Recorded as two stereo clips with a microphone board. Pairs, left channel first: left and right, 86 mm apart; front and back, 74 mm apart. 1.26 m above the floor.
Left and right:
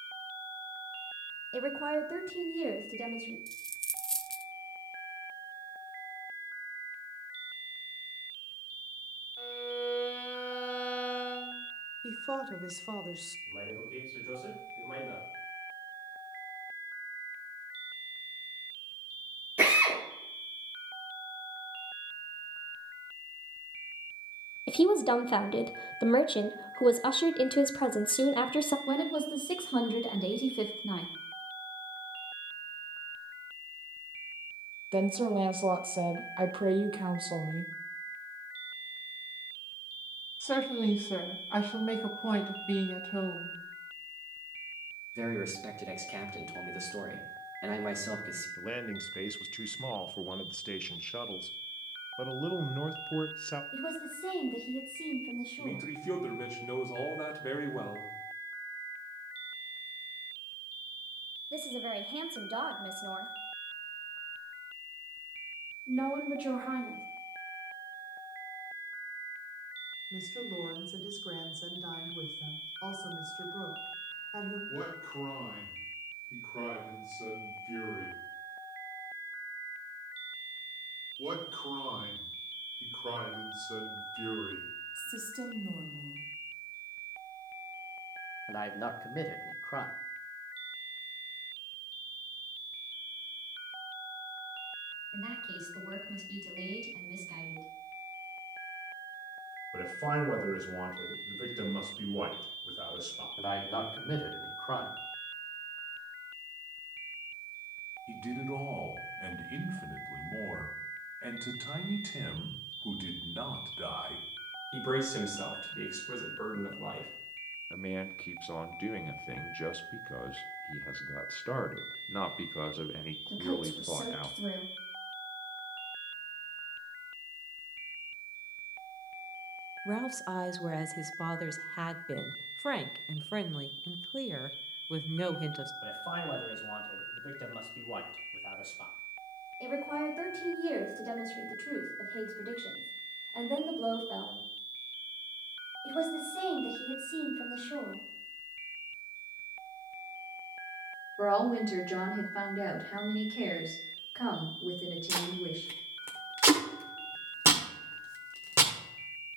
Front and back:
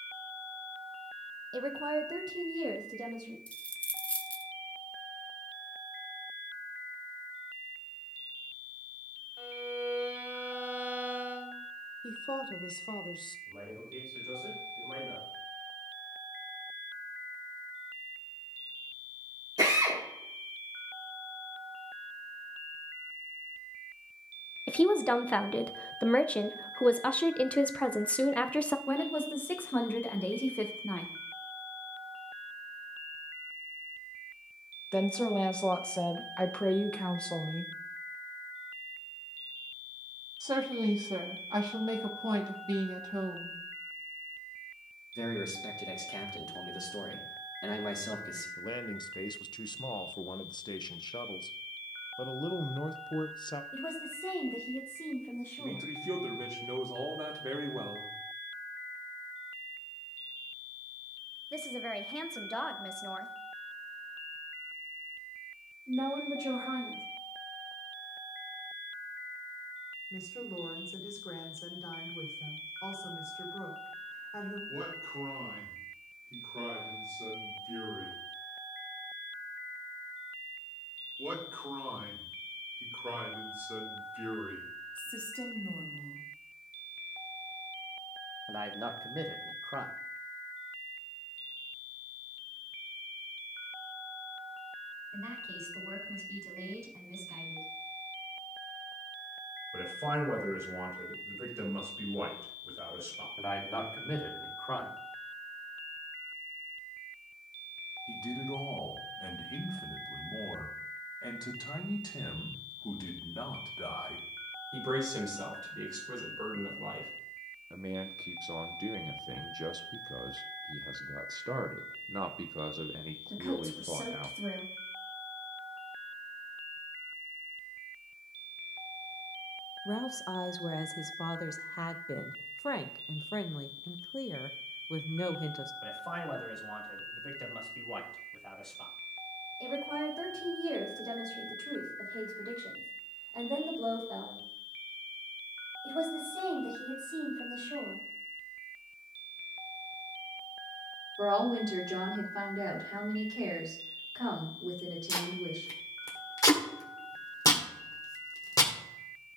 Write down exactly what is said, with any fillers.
It required thirteen years to demonstrate... He thought of his father's... Meine Rubrik zu Joseph, reminder. If he was dumbfounded, the merchant, who was ushered into his presence soon after some... When it was the six hundred eighty-fifth night. Then Sir Lancelot said, I pray you counsel me. Certainly, sir. I shall make a point of being at home. Very respected ex-captain told me the story, and I myself could see... The landing space was too small for one of the station shuttles, but a little Northport South... It was the same that he had seen from the shore. Dmitri Fyodorovich knows all that very well. This is a very handsome dog, Miss North. No one but your highness. Mister Lawrence and his grandson dined with them, also Mister Brooke, and her... What crime? He cried in sudden fury. What crime? He cried in sudden fury. System normal. And I have not committed any crime. In that case, the work must be delayed and misguided. But if fine weather is wanted, the victim must be white, without a spot. And I have not committed any crime. He did it all, and infinitely more. And to Tiny Tim, who did not die, he braced himself to the exquisite burden of life. A man keeps on doing a thing just because he has got started, not because of any clearly thought out. Through. Ralph's eyes were as his father's had been, frank and friendly and clear, with no hint of... But if fine weather is wanted, the victim must be white, without a spot. It required thirteen years to demonstrate the truth of Haig's predictions, and then the blow fell. It was the same that he had seen from the shore. For all winter, John had found out how many cares come within a timid wish.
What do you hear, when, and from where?
1.5 s a woman speaking: 150° right, 0.7 m; by 3.4 s 155° right, 2.5 m
3.5 s a dropped coin: 20° left, 0.5 m
9.4 s a violin: 140° left, 0.5 m
12.0 s a woman speaking: straight ahead, 0.7 m
13.5 s a man speaking: 155° right, 5.5 m
19.6 s a drill: 160° right, 4 m
24.7 s a woman speaking: 70° left, 0.5 m
28.9 s a woman speaking: 65° left, 1.1 m
34.9 s a woman speaking: 75° right, 0.9 m
40.4 s a woman speaking: 155° left, 1.6 m
45.1 s a man speaking: 30° right, 1.8 m
48.6 s a man speaking: 10° left, 0.6 m
53.7 s a woman speaking: 60° left, 1.2 m
55.6 s a man speaking: 145° left, 1.6 m
61.5 s a woman speaking: 85° right, 0.8 m
65.9 s a woman speaking: 160° right, 3.5 m
70.1 s a woman speaking: 45° right, 3 m
74.7 s a man speaking: 155° left, 3.5 m
81.2 s a man speaking: 115° right, 2.5 m
85.0 s a woman speaking: 70° right, 2 m
88.5 s a man speaking: 140° left, 0.9 m
95.1 s a woman speaking: 135° right, 3.5 m
99.7 s a man speaking: 130° right, 3 m
103.4 s a man speaking: 55° left, 2.5 m
108.1 s a man speaking: 25° right, 1.8 m
114.7 s a man speaking: 145° left, 3.5 m
117.7 s a man speaking: 165° left, 0.6 m
123.3 s a woman speaking: 130° right, 2.5 m
129.8 s a woman speaking: 5° left, 0.6 m
135.8 s a man speaking: 85° left, 2.5 m
139.6 s a woman speaking: 155° right, 3.5 m
145.8 s a woman speaking: 170° left, 5.5 m
151.2 s a woman speaking: 160° left, 4 m
155.1 s tape being pulled: 30° right, 1.6 m